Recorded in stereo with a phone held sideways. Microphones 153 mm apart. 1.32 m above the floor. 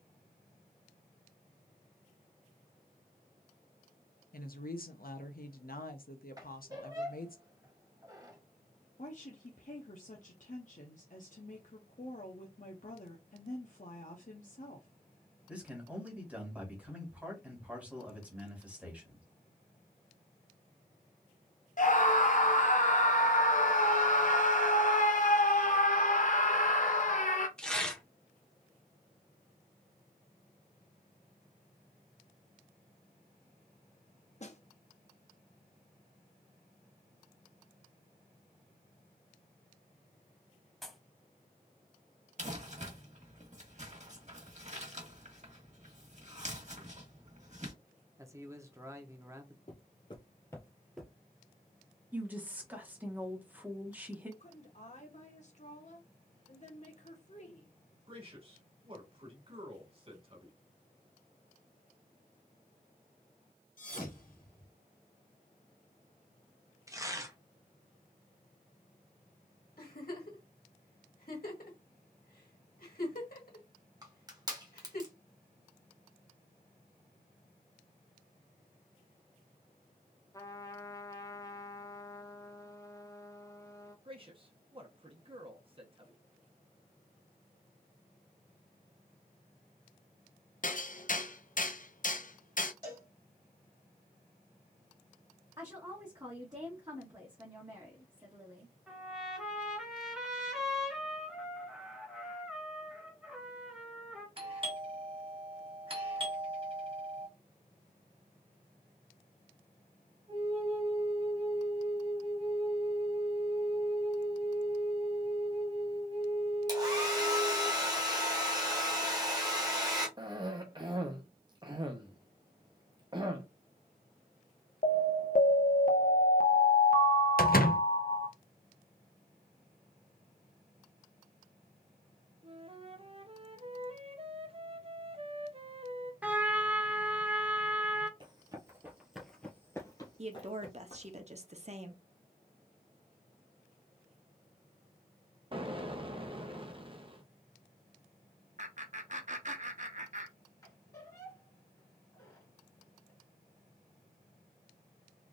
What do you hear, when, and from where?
4.3 s a woman speaking: 70° left (ahead or behind), 0.8 m
6.4 s a squeak: 25° right (ahead or behind), 1.3 m
9.0 s a woman speaking: 55° left (ahead or behind), 0.7 m
15.5 s a man speaking: 10° right (ahead or behind), 2 m
21.8 s a scream: 55° left (ahead or behind), 0.5 m
27.6 s tearing paper: 5° left (ahead or behind), 1.1 m
34.4 s a snare drum: 50° left (ahead or behind), 0.8 m
40.8 s a pop: centre (ahead or behind), 1.2 m
42.4 s crumpling: 50° right (ahead or behind), 1.5 m
48.2 s a man speaking: 20° right (ahead or behind), 0.8 m
49.7 s footsteps: 40° left (ahead or behind), 1.9 m; by 51.1 s 5° right (ahead or behind), 1.3 m
52.1 s a woman speaking: 10° right (ahead or behind), 1.3 m
54.4 s a woman speaking: 50° left (ahead or behind), 1.3 m
58.1 s a man speaking: 35° right (ahead or behind), 1.9 m
63.8 s a thud: 60° left (ahead or behind), 1.7 m
66.9 s tearing paper: 20° right (ahead or behind), 0.7 m
69.8 s a giggle: 70° left (ahead or behind), 1.7 m
74.0 s crushing: 25° right (ahead or behind), 1.4 m
80.3 s a trumpet: 20° left (ahead or behind), 0.8 m
84.0 s a man speaking: 35° right (ahead or behind), 1.0 m
90.6 s hammering: 60° left (ahead or behind), 0.6 m
92.8 s a cowbell: 25° right (ahead or behind), 2 m
95.6 s a woman speaking: 20° right (ahead or behind), 1.5 m
98.9 s a trumpet: 5° right (ahead or behind), 2 m
104.4 s a doorbell: 35° right (ahead or behind), 1.3 m
110.3 s a flute: 40° right (ahead or behind), 1.7 m
116.7 s a hair dryer: 25° right (ahead or behind), 1.1 m
120.2 s a cough: 30° right (ahead or behind), 0.6 m
124.8 s an alarm: 60° left (ahead or behind), 0.6 m
127.4 s a door slam: 75° left (ahead or behind), 0.6 m
132.4 s a flute: 40° right (ahead or behind), 0.5 m
136.2 s a trumpet: 10° right (ahead or behind), 0.5 m
138.2 s running footsteps: 30° right (ahead or behind), 1.5 m; by 141.2 s 45° left (ahead or behind), 2 m
140.2 s a woman speaking: 45° right (ahead or behind), 0.8 m
145.5 s an explosion: 35° right (ahead or behind), 0.8 m
148.6 s laughter: 55° right (ahead or behind), 0.8 m
150.6 s a squeak: 20° left (ahead or behind), 1.7 m